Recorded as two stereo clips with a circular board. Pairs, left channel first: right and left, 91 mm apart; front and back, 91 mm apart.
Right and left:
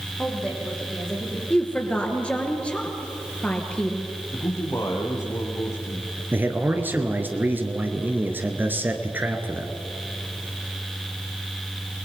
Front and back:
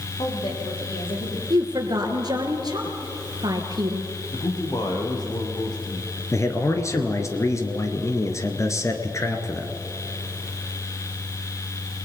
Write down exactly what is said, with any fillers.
Oh, bet nobody has anything. You've forgotten Johnny Chuck, cried Peter. They had already surmised the reason why the Indians had thus set a trap for them.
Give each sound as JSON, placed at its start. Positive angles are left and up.
{"t": 0.2, "sound": "a woman speaking", "azimuth_deg": -15, "distance_m": 5.0}
{"t": 1.5, "sound": "a woman speaking", "azimuth_deg": -165, "distance_m": 2.5}
{"t": 4.3, "sound": "a man speaking", "azimuth_deg": -40, "distance_m": 4.0}
{"t": 6.3, "sound": "a man speaking", "azimuth_deg": 35, "distance_m": 1.8}